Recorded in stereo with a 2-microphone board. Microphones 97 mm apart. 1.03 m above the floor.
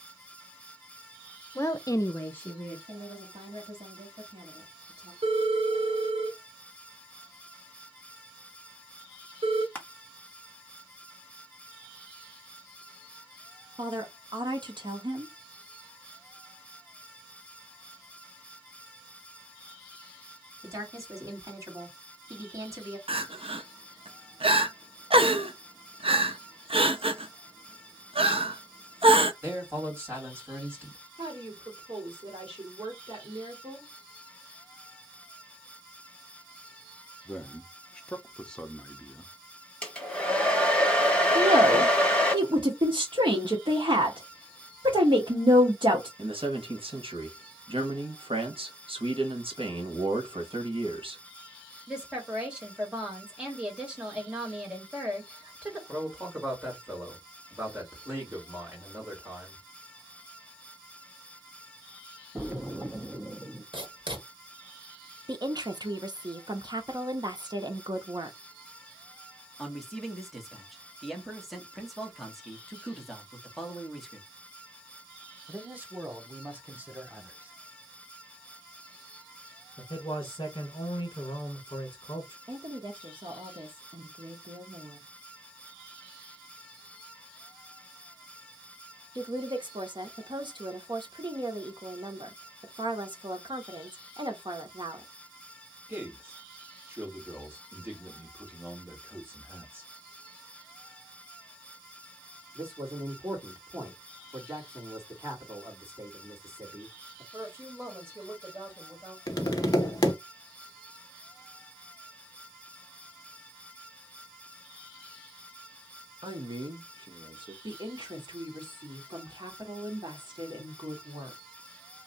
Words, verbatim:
Well, anyway, she read. And there was a fine representative for Canada. Father, ought I to tell him? The darkness was impenetrable. He began to realize. There followed silence for an instant. How do you propose that I should work that miracle? Then, struck with a sudden idea. No, it would have been strange if they had. But I make no doubt. In the seventeenth century, Germany, France, Sweden, and Spain warred for thirty years. This preparation for bonds and the additional ignominy it inferred took a... But I will talk about that fellow, about that plague of mine, another time. The interest we receive from capital invested in good work. On receiving this dispatch, the Emperor sent Prince Volkonsky to Kutuzov with the following rescript. But in this world we must consider others. If it was second only to Rome for its culture. Anthony Dexter saw all this and a great deal more. Duke Ludovic Sforza opposed to it a force pretty nearly equal in number, but far less full of confidence and of far less valor. Gigs, shrilled the girls, indignantly putting on their coats and hats. This was an important point, for Jackson was the capital of the state of Mississippi. For a few moments he looked about him without... I mean, she answered, the interest we receive from capital invested in good work.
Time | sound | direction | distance
1.6 | a woman speaking | 25° left (ahead or behind) | 0.7 m
2.9 | a woman speaking | 70° right (ahead or behind) | 1.8 m
5.2 | a phone ringing | 70° right (ahead or behind) | 2.0 m
9.8 | crushing | 15° left (ahead or behind) | 1.2 m
13.8 | a woman speaking | 50° right (ahead or behind) | 1.1 m
20.6 | a woman speaking | 30° right (ahead or behind) | 2.5 m
23.1 | crying | 70° right (ahead or behind) | 0.6 m
29.4 | a man speaking | 25° right (ahead or behind) | 2.5 m
31.2 | a woman speaking | 55° right (ahead or behind) | 1.9 m
37.2 | a man speaking | 10° left (ahead or behind) | 0.7 m
39.8 | a hair dryer | 10° left (ahead or behind) | 1.2 m
41.4 | a woman speaking | 55° right (ahead or behind) | 1.3 m
46.2 | a man speaking | 65° right (ahead or behind) | 1.6 m
51.9 | a woman speaking | 10° right (ahead or behind) | 1.9 m
55.9 | a man speaking | 20° right (ahead or behind) | 2 m
62.4 | a splash | 15° right (ahead or behind) | 0.9 m
63.7 | writing | 55° right (ahead or behind) | 2 m
65.3 | a woman speaking | 45° right (ahead or behind) | 0.8 m
69.6 | a man speaking | centre (ahead or behind) | 1.4 m
75.5 | a man speaking | 15° right (ahead or behind) | 1.0 m
79.8 | a man speaking | 45° left (ahead or behind) | 1.5 m
82.5 | a woman speaking | 55° right (ahead or behind) | 1.0 m
89.2 | a woman speaking | 55° right (ahead or behind) | 0.9 m
95.9 | a man speaking | 20° right (ahead or behind) | 2 m
102.5 | a man speaking | 30° right (ahead or behind) | 2 m
107.3 | a woman speaking | 25° right (ahead or behind) | 2.5 m
109.3 | tapping | 40° left (ahead or behind) | 0.8 m
116.2 | a man speaking | 55° right (ahead or behind) | 1.1 m
117.6 | a woman speaking | 50° right (ahead or behind) | 1.7 m